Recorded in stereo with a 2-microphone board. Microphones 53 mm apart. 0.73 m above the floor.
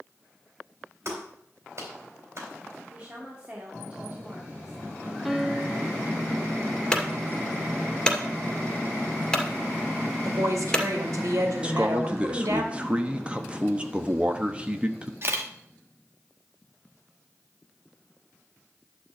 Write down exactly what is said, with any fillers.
We shall not sail until tomorrow. The boys carry him to the edge of the meadow. Scald this with three cupfuls of water heated to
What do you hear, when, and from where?
1.1 s a clap: 60° right (ahead or behind), 3.5 m
2.9 s a woman speaking: 25° right (ahead or behind), 1.9 m
5.2 s a piano: centre (ahead or behind), 1.0 m
6.9 s a clunk: 15° left (ahead or behind), 2 m
10.2 s a woman speaking: 75° right (ahead or behind), 2.5 m
11.6 s a man speaking: 25° right (ahead or behind), 0.9 m
15.2 s a camera shutter: 50° right (ahead or behind), 1.5 m